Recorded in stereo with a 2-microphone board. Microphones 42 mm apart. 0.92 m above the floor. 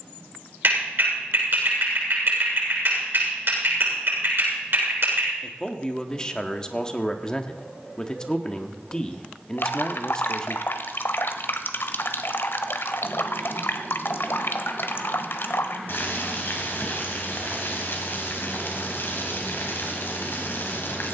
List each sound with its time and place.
0.6 s a clap: 55° right (ahead or behind), 7.5 m
5.4 s a man speaking: 20° left (ahead or behind), 1.5 m
9.6 s dripping: 65° left (ahead or behind), 1.2 m
15.9 s boiling: 65° left (ahead or behind), 3.5 m